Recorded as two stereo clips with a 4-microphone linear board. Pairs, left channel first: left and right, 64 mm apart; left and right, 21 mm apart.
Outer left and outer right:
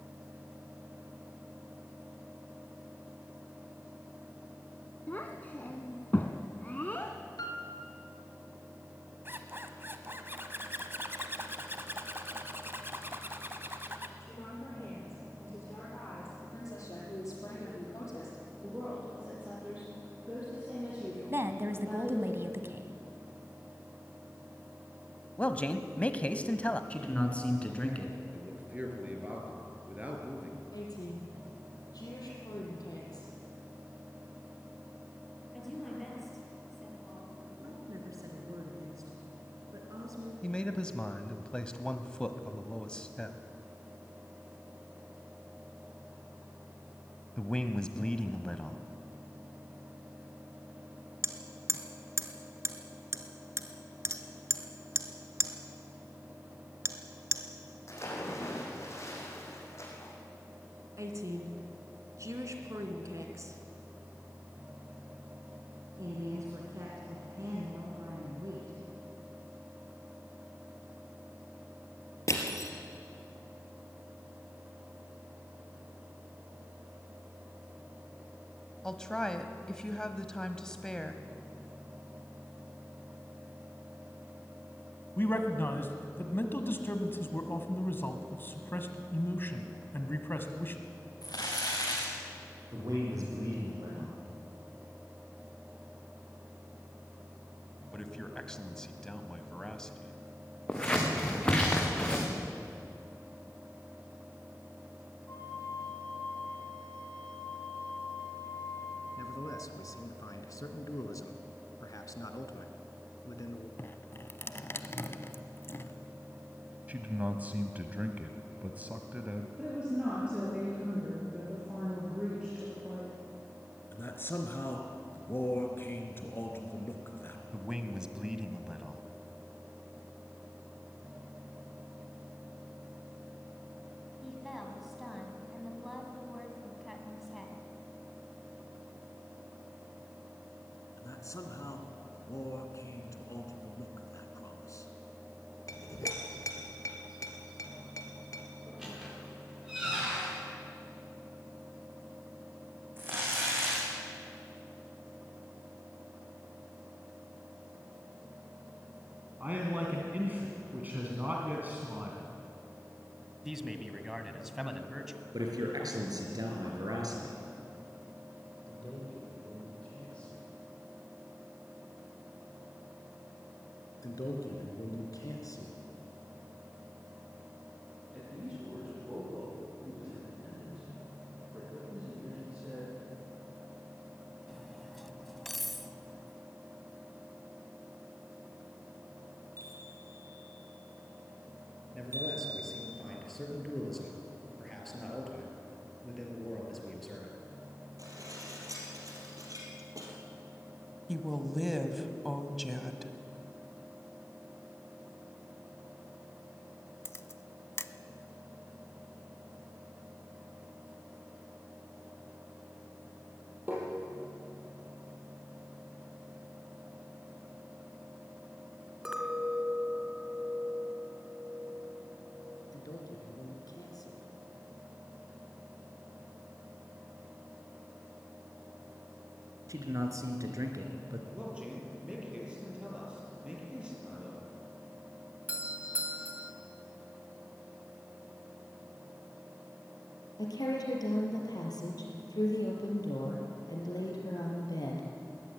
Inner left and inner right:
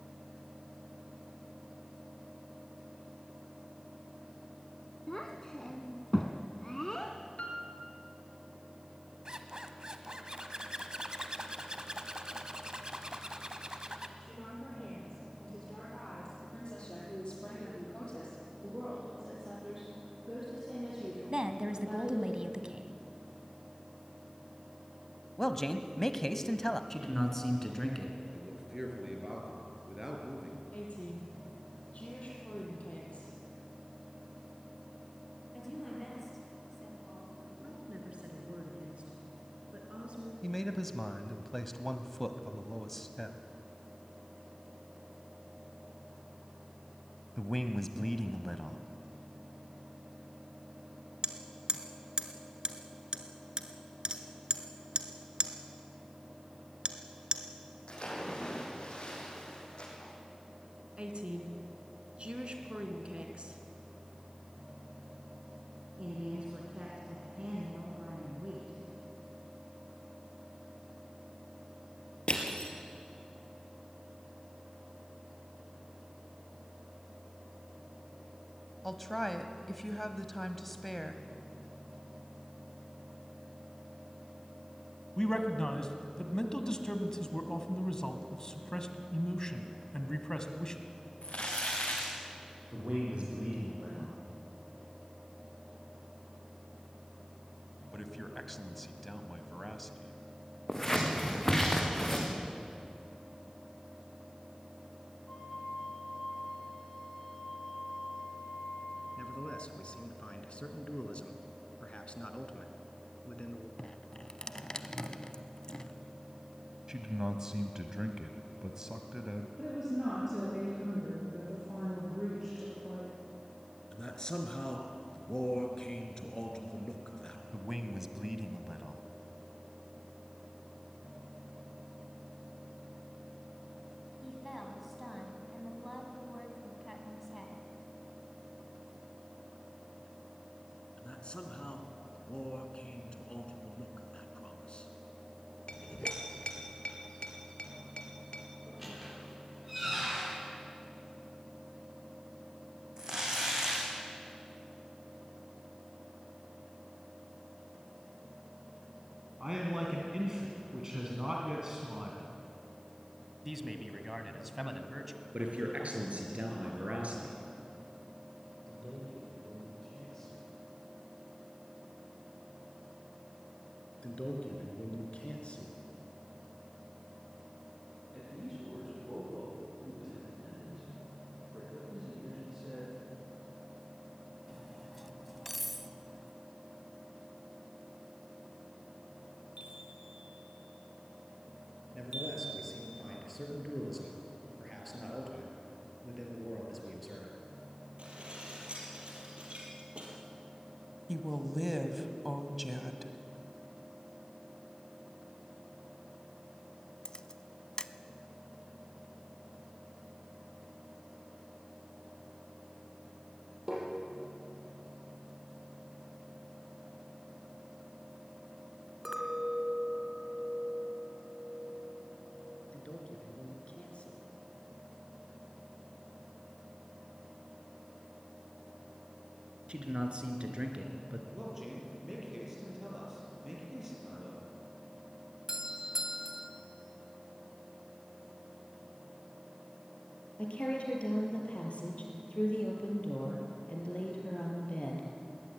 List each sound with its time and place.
5.1 s a child speaking: 25° left (ahead or behind), 1.1 m
7.4 s a piano: 70° left (ahead or behind), 3 m
9.2 s a zipper: 35° right (ahead or behind), 1.3 m
14.2 s a woman speaking: 35° left (ahead or behind), 7 m
16.4 s a woman speaking: 50° left (ahead or behind), 6.5 m
18.6 s a woman speaking: 20° right (ahead or behind), 6 m
21.3 s a woman speaking: 40° right (ahead or behind), 1.5 m
25.4 s a man speaking: 20° left (ahead or behind), 1.1 m
26.9 s a man speaking: 20° left (ahead or behind), 3 m
28.3 s a man speaking: 20° right (ahead or behind), 4 m
30.7 s a woman speaking: 70° left (ahead or behind), 6 m
35.5 s a woman speaking: centre (ahead or behind), 6.5 m
37.6 s a woman speaking: 60° right (ahead or behind), 2.5 m
40.4 s a man speaking: 15° left (ahead or behind), 1.0 m
47.4 s a man speaking: 15° left (ahead or behind), 1.0 m
51.2 s hammering: 45° right (ahead or behind), 1.4 m
57.9 s a splash: 45° left (ahead or behind), 5.5 m
61.0 s a woman speaking: 50° right (ahead or behind), 2.5 m
66.0 s a woman speaking: 50° right (ahead or behind), 3 m
72.3 s crushing: 50° left (ahead or behind), 3 m
78.8 s a woman speaking: 10° left (ahead or behind), 1.1 m
85.2 s a man speaking: 35° left (ahead or behind), 1.5 m
91.2 s crumpling: 80° left, 5 m
92.7 s a man speaking: 55° right (ahead or behind), 7.5 m
97.9 s a man speaking: 10° left (ahead or behind), 1.4 m
100.7 s scissors: 10° left (ahead or behind), 4 m
105.3 s a flute: 40° left (ahead or behind), 8.5 m
109.2 s a man speaking: 60° left (ahead or behind), 1.8 m
113.8 s dripping: 35° left (ahead or behind), 0.9 m
116.9 s a man speaking: 25° right (ahead or behind), 1.0 m
119.6 s a woman speaking: 15° right (ahead or behind), 5 m
123.9 s a man speaking: 35° left (ahead or behind), 2.5 m
127.5 s a man speaking: 10° right (ahead or behind), 1.4 m
134.2 s a woman speaking: 5° right (ahead or behind), 2 m
141.0 s a man speaking: 50° left (ahead or behind), 2.5 m
145.7 s a clink: 55° left (ahead or behind), 2.5 m
148.7 s a squeak: 10° right (ahead or behind), 9.5 m
153.0 s crumpling: 30° right (ahead or behind), 7 m
159.4 s a man speaking: 25° right (ahead or behind), 2.5 m
163.4 s a man speaking: 5° right (ahead or behind), 1.7 m
165.3 s a man speaking: 70° right (ahead or behind), 4.5 m
168.7 s a man speaking: 20° left (ahead or behind), 8.5 m
174.0 s a man speaking: 60° left (ahead or behind), 4 m
178.1 s a man speaking: 15° right (ahead or behind), 7.5 m
184.5 s cutlery clinking: centre (ahead or behind), 0.9 m
189.6 s a chime: 55° right (ahead or behind), 2.5 m
191.9 s a man speaking: 5° left (ahead or behind), 4 m
198.0 s dishes clattering: 55° right (ahead or behind), 4 m
201.1 s a woman speaking: centre (ahead or behind), 1.6 m
207.1 s a camera shutter: 40° left (ahead or behind), 0.7 m
213.7 s tapping: 30° right (ahead or behind), 6.5 m
219.1 s a clink: 5° right (ahead or behind), 1.8 m
222.7 s a man speaking: 65° left (ahead or behind), 3.5 m
229.7 s a man speaking: 55° right (ahead or behind), 2.5 m
231.3 s a man speaking: 15° right (ahead or behind), 6 m
235.5 s a doorbell: 25° right (ahead or behind), 1.6 m
240.4 s a woman speaking: 70° left (ahead or behind), 4.5 m